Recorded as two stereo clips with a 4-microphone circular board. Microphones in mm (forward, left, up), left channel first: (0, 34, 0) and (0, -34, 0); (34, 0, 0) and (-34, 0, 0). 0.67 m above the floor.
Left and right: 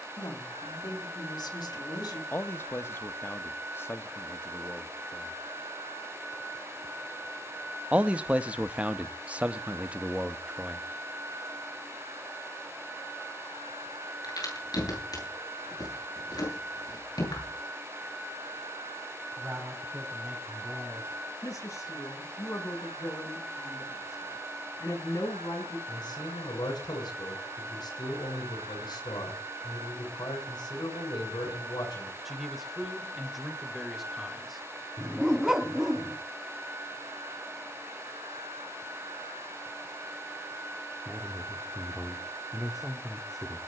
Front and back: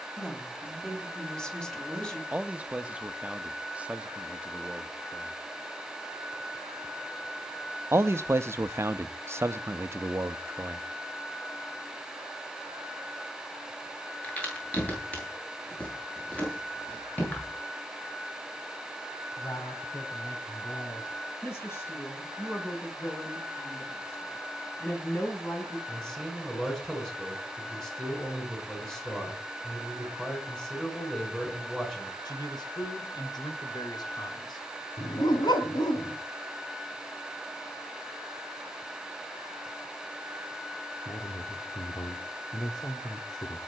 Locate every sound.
0.2 s a woman speaking: 80° left, 5 m
2.3 s a man speaking: 115° left, 0.9 m
7.9 s a man speaking: 155° right, 0.7 m
14.2 s a crack: 70° left, 9.5 m
19.4 s a man speaking: 30° right, 5.5 m
21.4 s a woman speaking: 55° left, 10 m
25.9 s a man speaking: 85° left, 8.5 m
32.2 s a man speaking: straight ahead, 3 m
35.0 s a dog barking: 5° right, 2.5 m
41.0 s a man speaking: 5° right, 1.6 m